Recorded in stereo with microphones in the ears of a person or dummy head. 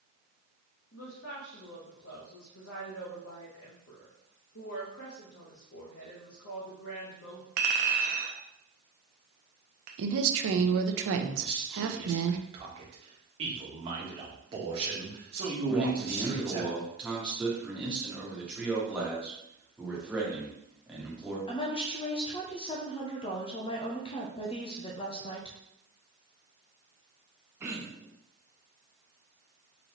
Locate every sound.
0.9 s a woman speaking: 80° left, 1.2 m
7.6 s a clink: 55° right (ahead or behind), 0.8 m
10.0 s a woman speaking: 75° right (ahead or behind), 0.7 m
11.4 s a man speaking: 35° right (ahead or behind), 1.3 m
15.7 s a man speaking: 10° right (ahead or behind), 1.6 m
21.5 s a woman speaking: 25° left (ahead or behind), 0.6 m
27.6 s throat clearing: 15° right (ahead or behind), 0.7 m